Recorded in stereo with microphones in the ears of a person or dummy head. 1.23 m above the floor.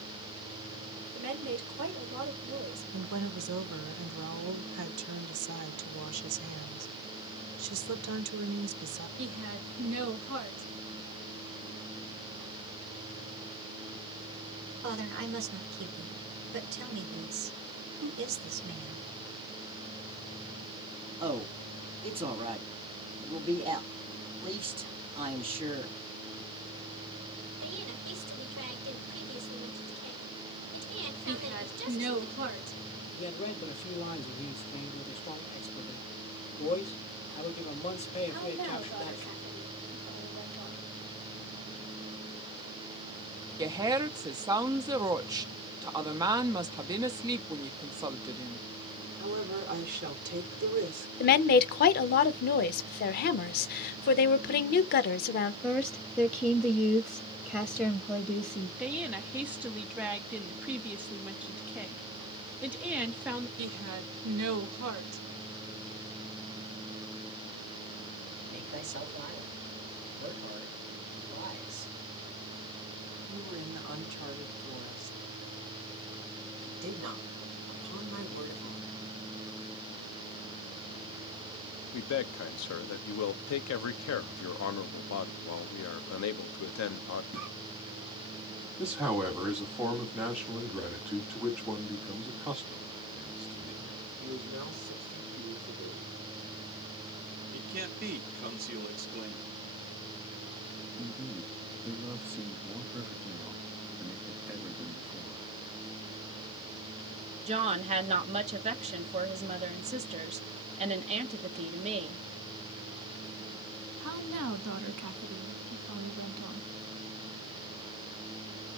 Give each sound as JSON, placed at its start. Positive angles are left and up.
{"t": 1.1, "sound": "a woman speaking", "side_deg": -65, "distance_m": 2.5}
{"t": 2.9, "sound": "a woman speaking", "side_deg": -75, "distance_m": 0.8}
{"t": 9.2, "sound": "a woman speaking", "side_deg": -75, "distance_m": 1.4}
{"t": 14.8, "sound": "a woman speaking", "side_deg": -65, "distance_m": 1.0}
{"t": 21.2, "sound": "a man speaking", "side_deg": -25, "distance_m": 1.8}
{"t": 27.6, "sound": "a woman speaking", "side_deg": -60, "distance_m": 3.0}
{"t": 31.3, "sound": "a woman speaking", "side_deg": -65, "distance_m": 2.0}
{"t": 33.1, "sound": "a man speaking", "side_deg": 30, "distance_m": 1.0}
{"t": 38.3, "sound": "a woman speaking", "side_deg": -60, "distance_m": 3.0}
{"t": 43.6, "sound": "a woman speaking", "side_deg": -20, "distance_m": 0.6}
{"t": 49.2, "sound": "a woman speaking", "side_deg": -50, "distance_m": 2.5}
{"t": 51.2, "sound": "a woman speaking", "side_deg": 50, "distance_m": 0.6}
{"t": 55.6, "sound": "a woman speaking", "side_deg": 5, "distance_m": 0.5}
{"t": 58.8, "sound": "a woman speaking", "side_deg": -10, "distance_m": 0.8}
{"t": 63.6, "sound": "a woman speaking", "side_deg": -75, "distance_m": 1.0}
{"t": 68.5, "sound": "a man speaking", "side_deg": -50, "distance_m": 3.0}
{"t": 73.3, "sound": "a woman speaking", "side_deg": -70, "distance_m": 3.0}
{"t": 76.6, "sound": "a woman speaking", "side_deg": -75, "distance_m": 1.4}
{"t": 81.9, "sound": "a man speaking", "side_deg": 75, "distance_m": 0.5}
{"t": 87.3, "sound": "a cough", "side_deg": -50, "distance_m": 1.6}
{"t": 88.8, "sound": "a man speaking", "side_deg": -15, "distance_m": 1.5}
{"t": 94.2, "sound": "a man speaking", "side_deg": -65, "distance_m": 1.2}
{"t": 97.5, "sound": "a man speaking", "side_deg": -45, "distance_m": 1.0}
{"t": 101.0, "sound": "a man speaking", "side_deg": -15, "distance_m": 0.9}
{"t": 107.5, "sound": "a woman speaking", "side_deg": -35, "distance_m": 0.9}
{"t": 114.0, "sound": "a woman speaking", "side_deg": -70, "distance_m": 0.9}